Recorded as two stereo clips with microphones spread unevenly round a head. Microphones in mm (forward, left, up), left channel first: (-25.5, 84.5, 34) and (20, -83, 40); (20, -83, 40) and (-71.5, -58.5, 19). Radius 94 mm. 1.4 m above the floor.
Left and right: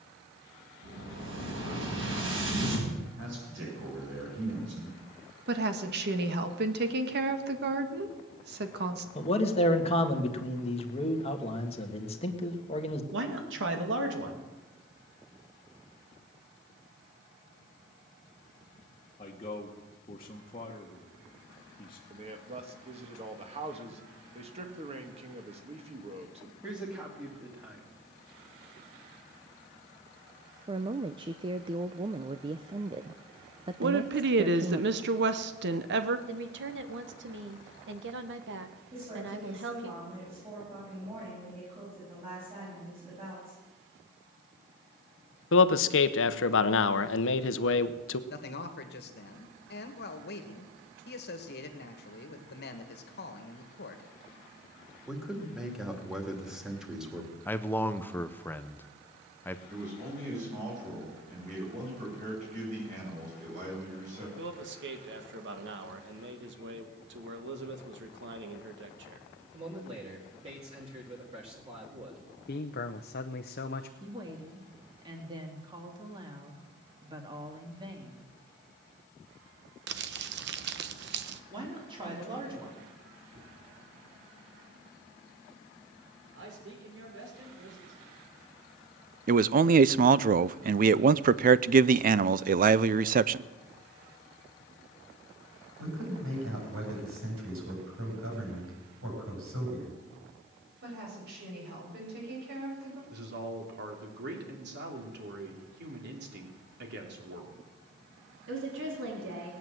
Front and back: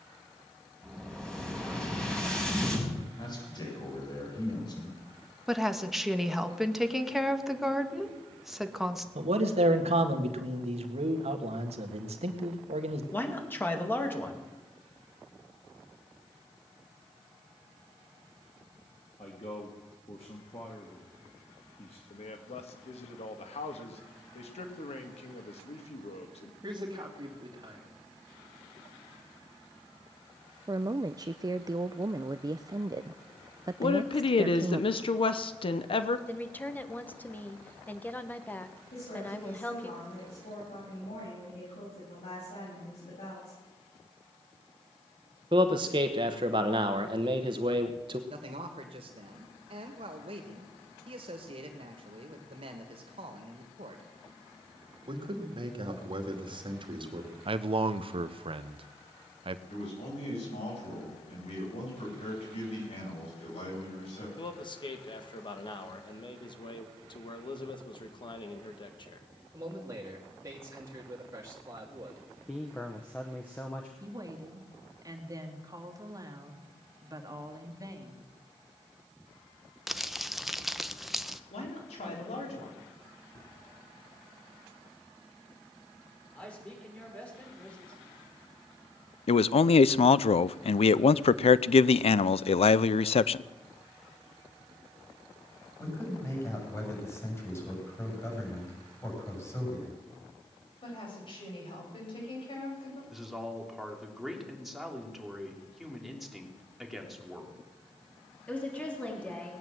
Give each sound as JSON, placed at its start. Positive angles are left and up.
{"t": 0.8, "sound": "an explosion", "azimuth_deg": -95, "distance_m": 7.0}
{"t": 3.2, "sound": "a man speaking", "azimuth_deg": -55, "distance_m": 8.0}
{"t": 5.5, "sound": "a woman speaking", "azimuth_deg": -105, "distance_m": 1.7}
{"t": 9.2, "sound": "a man speaking", "azimuth_deg": 165, "distance_m": 1.7}
{"t": 13.1, "sound": "a man speaking", "azimuth_deg": -85, "distance_m": 2.5}
{"t": 19.2, "sound": "a man speaking", "azimuth_deg": 40, "distance_m": 1.3}
{"t": 22.1, "sound": "a man speaking", "azimuth_deg": -15, "distance_m": 1.8}
{"t": 26.6, "sound": "a man speaking", "azimuth_deg": -145, "distance_m": 2.5}
{"t": 30.7, "sound": "a woman speaking", "azimuth_deg": -140, "distance_m": 0.5}
{"t": 33.8, "sound": "a woman speaking", "azimuth_deg": -45, "distance_m": 0.8}
{"t": 36.3, "sound": "a woman speaking", "azimuth_deg": -90, "distance_m": 1.5}
{"t": 38.9, "sound": "a woman speaking", "azimuth_deg": -15, "distance_m": 8.0}
{"t": 45.5, "sound": "a man speaking", "azimuth_deg": 110, "distance_m": 0.9}
{"t": 48.3, "sound": "a man speaking", "azimuth_deg": 135, "distance_m": 2.0}
{"t": 55.1, "sound": "a man speaking", "azimuth_deg": -160, "distance_m": 2.5}
{"t": 57.5, "sound": "a man speaking", "azimuth_deg": -175, "distance_m": 0.7}
{"t": 59.7, "sound": "a man speaking", "azimuth_deg": -25, "distance_m": 8.5}
{"t": 64.4, "sound": "a man speaking", "azimuth_deg": -55, "distance_m": 2.0}
{"t": 69.5, "sound": "a man speaking", "azimuth_deg": -135, "distance_m": 2.5}
{"t": 72.5, "sound": "a man speaking", "azimuth_deg": 70, "distance_m": 0.7}
{"t": 74.0, "sound": "a woman speaking", "azimuth_deg": -140, "distance_m": 2.5}
{"t": 79.9, "sound": "crumpling", "azimuth_deg": -105, "distance_m": 0.9}
{"t": 81.5, "sound": "a man speaking", "azimuth_deg": -10, "distance_m": 4.5}
{"t": 83.3, "sound": "tapping", "azimuth_deg": -30, "distance_m": 6.0}
{"t": 86.3, "sound": "a man speaking", "azimuth_deg": -90, "distance_m": 6.0}
{"t": 89.3, "sound": "a man speaking", "azimuth_deg": -35, "distance_m": 0.5}
{"t": 95.8, "sound": "a man speaking", "azimuth_deg": -75, "distance_m": 8.0}
{"t": 100.8, "sound": "a woman speaking", "azimuth_deg": -45, "distance_m": 8.5}
{"t": 103.1, "sound": "a woman speaking", "azimuth_deg": -105, "distance_m": 3.0}
{"t": 108.5, "sound": "a woman speaking", "azimuth_deg": -90, "distance_m": 3.0}